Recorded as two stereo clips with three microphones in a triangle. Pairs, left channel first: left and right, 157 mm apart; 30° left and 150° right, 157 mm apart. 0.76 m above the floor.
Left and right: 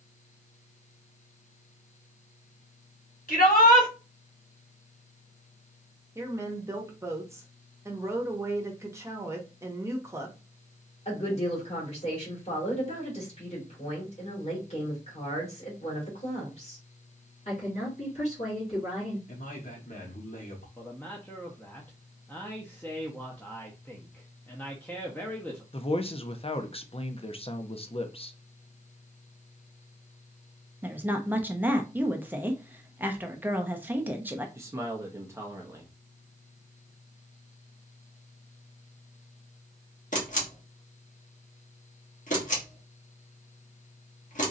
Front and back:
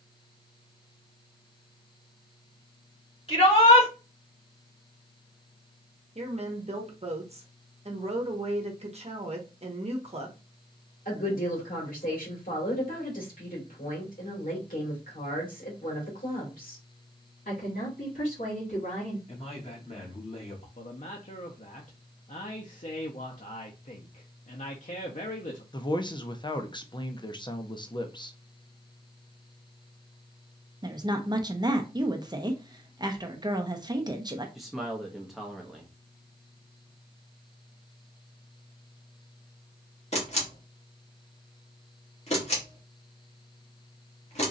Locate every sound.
3.3 s a shout: 80° left, 2.5 m
6.2 s a woman speaking: 155° right, 1.0 m
11.1 s a woman speaking: 45° left, 2.5 m
17.4 s a woman speaking: 55° left, 2 m
19.3 s a man speaking: 70° left, 1.6 m
20.8 s a man speaking: 15° left, 0.6 m
25.7 s a man speaking: 70° left, 0.5 m
30.8 s a woman speaking: 155° right, 0.7 m
34.5 s a man speaking: 65° right, 0.7 m
40.1 s a camera shutter: 70° left, 1.4 m